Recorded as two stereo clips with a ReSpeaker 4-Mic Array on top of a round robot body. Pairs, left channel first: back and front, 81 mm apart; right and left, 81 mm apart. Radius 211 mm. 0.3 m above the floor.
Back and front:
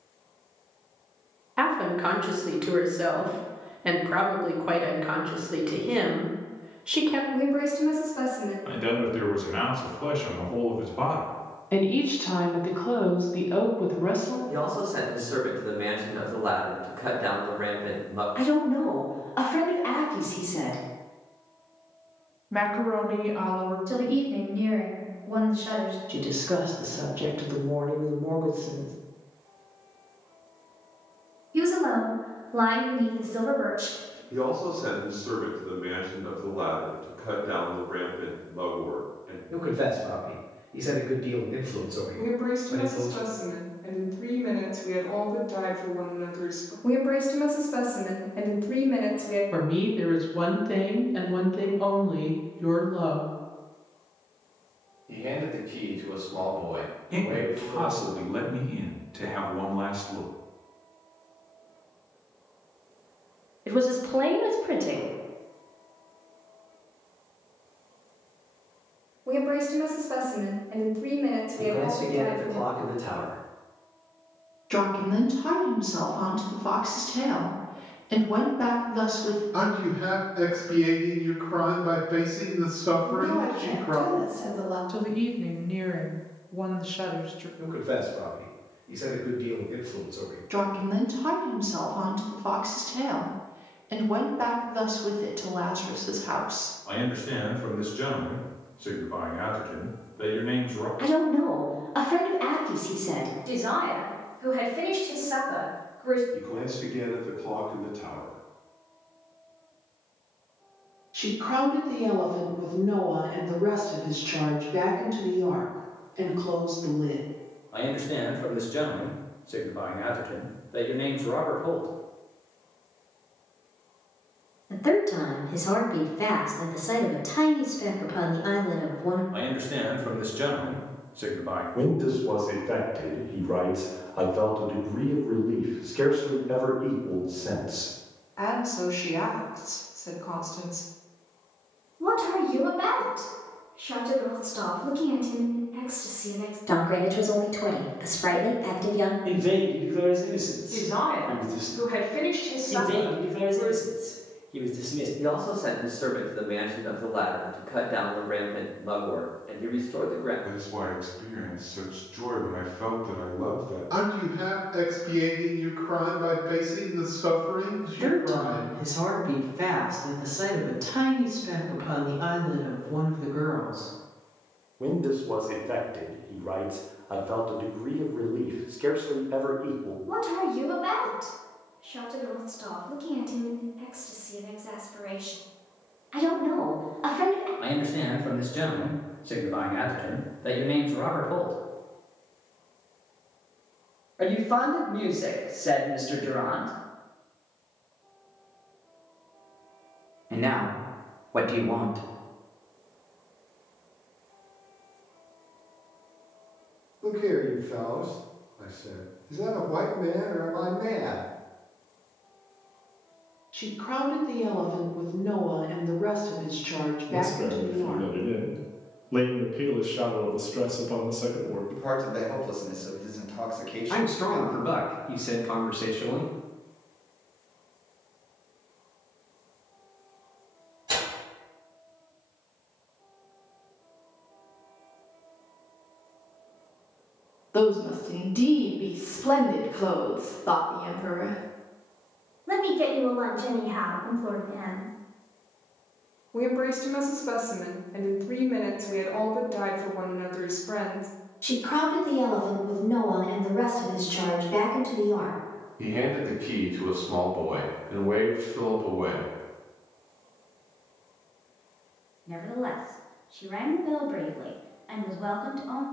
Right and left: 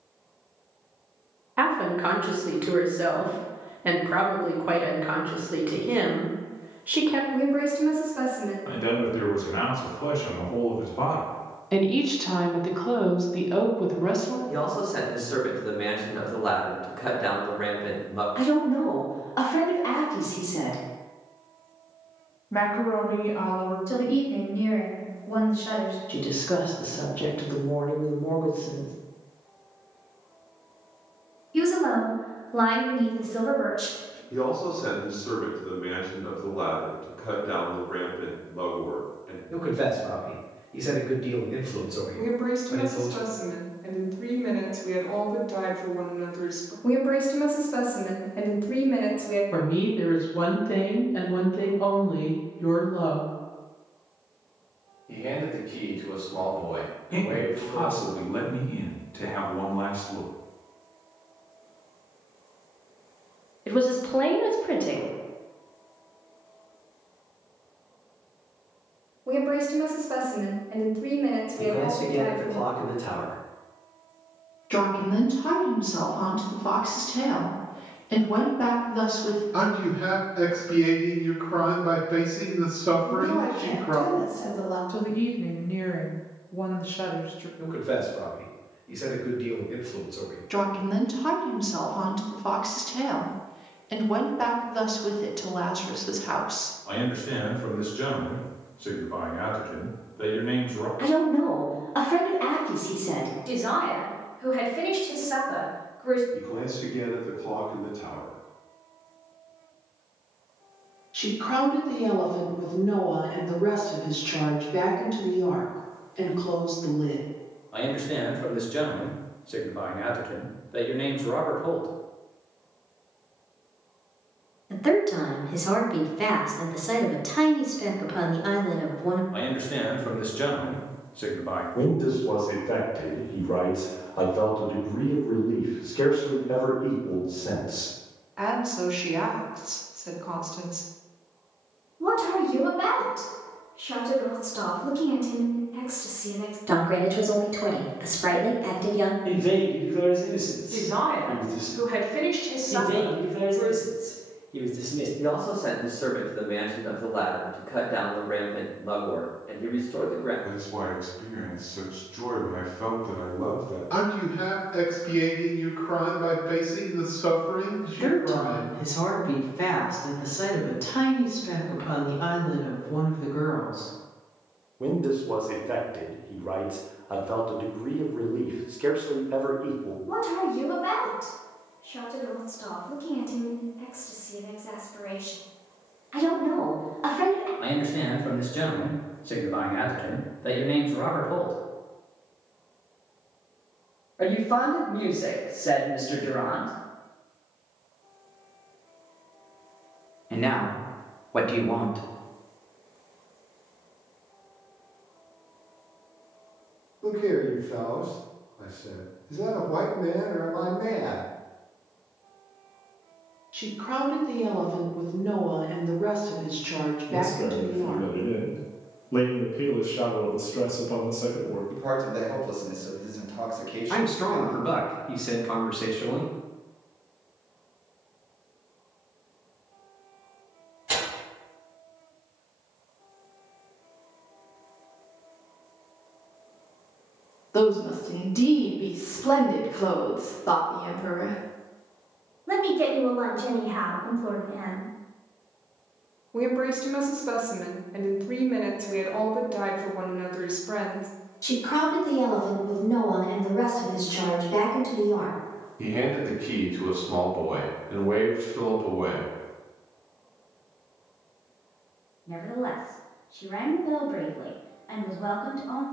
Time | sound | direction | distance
1.6 | a woman speaking | 60° left | 0.9 m
7.3 | a woman speaking | 150° left | 1.3 m
8.7 | a man speaking | 100° right | 1.2 m
11.7 | a woman speaking | 170° right | 0.9 m
14.5 | a man speaking | 10° right | 1.4 m
18.4 | a woman speaking | 130° right | 1.4 m
22.5 | a woman speaking | 85° right | 0.9 m
23.9 | a woman speaking | 45° right | 1.7 m
26.1 | a woman speaking | 40° right | 1.1 m
31.5 | a woman speaking | 5° right | 1.5 m
34.3 | a man speaking | 30° right | 1.6 m
39.5 | a man speaking | 5° left | 1.7 m
42.2 | a woman speaking | 175° left | 1.5 m
46.8 | a woman speaking | 135° right | 1.1 m
49.5 | a woman speaking | 95° right | 0.9 m
55.1 | a man speaking | 20° right | 2.0 m
57.1 | a man speaking | 70° right | 1.2 m
63.7 | a woman speaking | 35° right | 0.9 m
69.3 | a woman speaking | 35° left | 1.0 m
71.6 | a man speaking | 35° right | 2.0 m
74.7 | a woman speaking | 115° right | 1.5 m
79.5 | a man speaking | 30° left | 1.9 m
83.0 | a woman speaking | 55° right | 1.5 m
84.9 | a woman speaking | 105° right | 0.9 m
87.6 | a man speaking | 5° right | 1.8 m
90.5 | a woman speaking | 5° right | 0.9 m
96.9 | a man speaking | 135° right | 1.4 m
101.0 | a woman speaking | 115° right | 1.2 m
103.5 | a man speaking | 15° left | 1.9 m
106.3 | a man speaking | 105° right | 1.8 m
111.1 | a woman speaking | 15° right | 1.9 m
117.7 | a man speaking | 165° right | 1.0 m
124.7 | a woman speaking | straight behind | 1.1 m
129.3 | a man speaking | 35° right | 0.9 m
131.8 | a man speaking | 85° right | 1.3 m
138.4 | a woman speaking | 165° left | 1.0 m
142.0 | a woman speaking | 45° left | 1.5 m
146.7 | a woman speaking | 140° left | 1.2 m
149.2 | a man speaking | 45° right | 1.3 m
150.7 | a man speaking | 165° left | 1.7 m
152.7 | a man speaking | 85° left | 1.1 m
155.2 | a man speaking | 120° right | 1.4 m
160.4 | a man speaking | 50° left | 1.3 m
163.9 | a man speaking | 25° right | 1.7 m
167.8 | a woman speaking | 35° right | 1.6 m
174.8 | a man speaking | 40° left | 1.0 m
180.1 | a woman speaking | 70° right | 1.2 m
186.1 | a woman speaking | 55° left | 1.4 m
187.6 | a man speaking | 130° right | 1.0 m
194.2 | a woman speaking | 95° right | 1.3 m
200.3 | a man speaking | 25° right | 1.0 m
207.0 | a man speaking | 30° right | 1.9 m
213.5 | a woman speaking | 135° left | 0.9 m
217.1 | a man speaking | 100° right | 0.9 m
221.7 | a man speaking | 105° left | 0.9 m
223.9 | a man speaking | 160° right | 0.9 m
230.9 | tearing paper | 15° left | 1.9 m
237.5 | a woman speaking | 125° right | 1.3 m
242.5 | a woman speaking | 45° left | 1.0 m
246.3 | a woman speaking | 150° left | 0.9 m
251.4 | a woman speaking | 130° right | 1.7 m
255.8 | a man speaking | 40° left | 1.4 m
262.3 | a woman speaking | 85° right | 1.8 m